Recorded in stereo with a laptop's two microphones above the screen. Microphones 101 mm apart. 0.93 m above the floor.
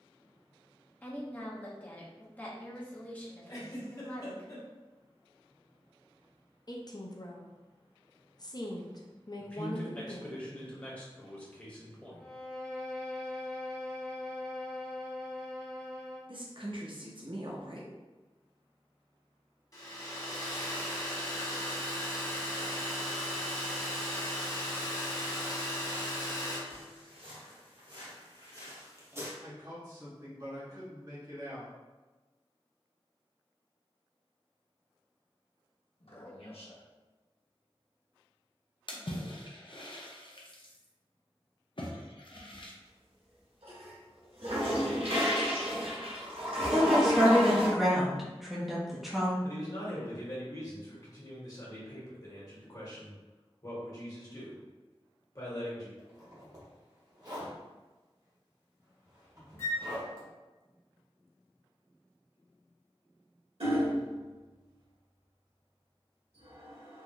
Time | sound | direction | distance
1.0 | a woman speaking | 15° left (ahead or behind) | 0.9 m
3.5 | a giggle | 35° left (ahead or behind) | 1.3 m
6.7 | a woman speaking | 40° left (ahead or behind) | 0.6 m
9.4 | a man speaking | 10° left (ahead or behind) | 1.2 m
12.2 | a violin | 5° left (ahead or behind) | 1.0 m
16.3 | a woman speaking | 55° right (ahead or behind) | 0.6 m
19.7 | a hair dryer | 35° left (ahead or behind) | 1.4 m
26.7 | footsteps | 65° right (ahead or behind) | 1.9 m
29.4 | a man speaking | 45° right (ahead or behind) | 1.9 m
36.0 | a man speaking | 70° left (ahead or behind) | 1.0 m
38.9 | a splash | 55° left (ahead or behind) | 0.6 m
42.4 | a toilet flushing | 65° right (ahead or behind) | 0.9 m
46.7 | a woman speaking | 5° right (ahead or behind) | 0.7 m
49.4 | a man speaking | 35° left (ahead or behind) | 1.4 m
56.0 | a zipper | 40° right (ahead or behind) | 1.1 m
59.6 | a flute | 25° left (ahead or behind) | 0.7 m
63.6 | hammering | 85° right | 1.4 m